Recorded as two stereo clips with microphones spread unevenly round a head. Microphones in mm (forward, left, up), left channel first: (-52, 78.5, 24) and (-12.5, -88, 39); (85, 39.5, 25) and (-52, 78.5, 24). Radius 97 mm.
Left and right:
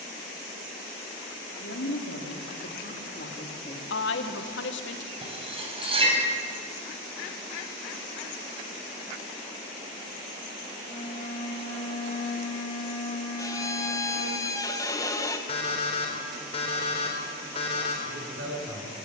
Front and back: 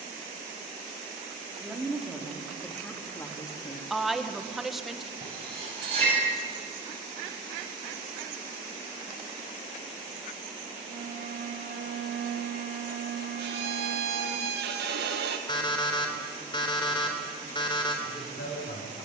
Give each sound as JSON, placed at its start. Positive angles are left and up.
{"t": 1.6, "sound": "a woman speaking", "azimuth_deg": 85, "distance_m": 4.0}
{"t": 3.9, "sound": "a woman speaking", "azimuth_deg": 75, "distance_m": 1.8}
{"t": 5.2, "sound": "cutlery clinking", "azimuth_deg": -135, "distance_m": 5.5}
{"t": 10.8, "sound": "a flute", "azimuth_deg": 150, "distance_m": 1.7}
{"t": 13.4, "sound": "a violin", "azimuth_deg": 175, "distance_m": 1.7}
{"t": 15.5, "sound": "an alarm clock", "azimuth_deg": 40, "distance_m": 4.0}
{"t": 18.1, "sound": "a man speaking", "azimuth_deg": -35, "distance_m": 9.0}